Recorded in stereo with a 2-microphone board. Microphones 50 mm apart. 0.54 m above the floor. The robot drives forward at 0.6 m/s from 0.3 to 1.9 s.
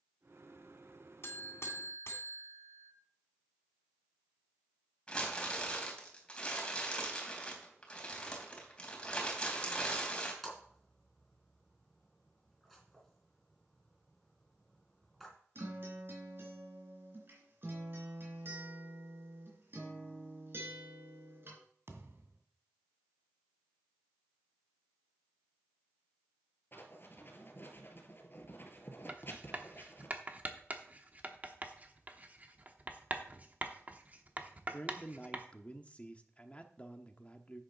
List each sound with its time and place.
1.2 s a buzzer: 55° left (ahead or behind), 2.5 m; by 2.9 s 60° left (ahead or behind), 2.5 m
5.1 s crumpling: 20° left (ahead or behind), 3 m
10.4 s a splash: centre (ahead or behind), 3.5 m
15.6 s a guitar: 50° right (ahead or behind), 3.5 m
21.9 s a thud: 60° right (ahead or behind), 1.8 m
26.7 s writing: 45° left (ahead or behind), 1.9 m
29.1 s writing: 35° right (ahead or behind), 1.0 m
34.7 s a man speaking: 25° left (ahead or behind), 0.9 m